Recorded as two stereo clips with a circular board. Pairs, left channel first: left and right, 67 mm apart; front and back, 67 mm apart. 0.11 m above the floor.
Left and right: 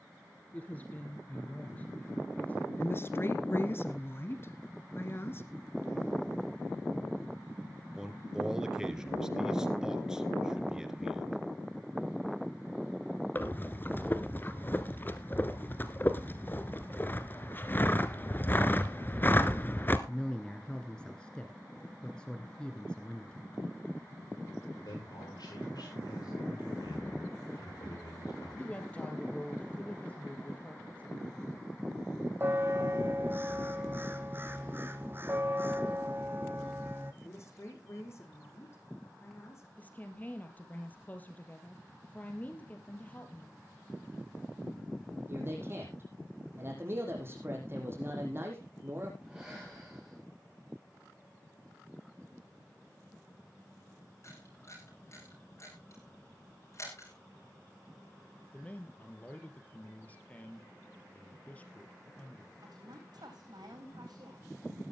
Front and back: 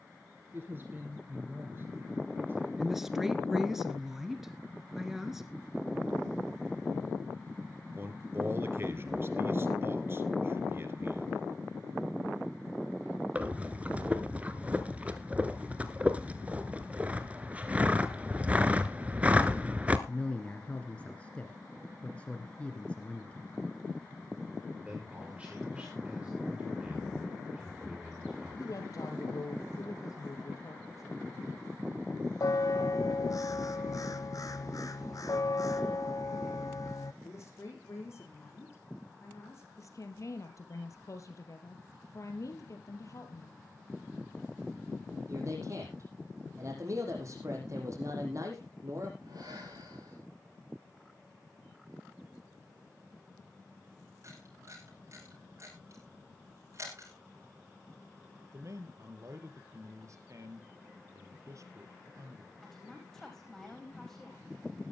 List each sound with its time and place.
0.5 s a man speaking: 145° left, 1.8 m
2.8 s a woman speaking: 95° left, 1.5 m
8.0 s a man speaking: 165° right, 1.6 m
13.3 s breathing: 125° left, 1.1 m
20.1 s a man speaking: 35° left, 1.6 m
24.8 s a man speaking: 105° left, 9.5 m
28.6 s a woman speaking: 20° left, 3.5 m
32.4 s a bell: 35° right, 1.3 m
37.2 s a woman speaking: 45° left, 6 m
39.8 s a woman speaking: 30° left, 3 m
45.3 s a man speaking: 145° right, 5.5 m
49.2 s breathing: 170° right, 8.5 m
54.2 s a camera shutter: 135° left, 7 m
58.4 s a man speaking: 155° left, 2.5 m
62.6 s a woman speaking: 85° right, 7.5 m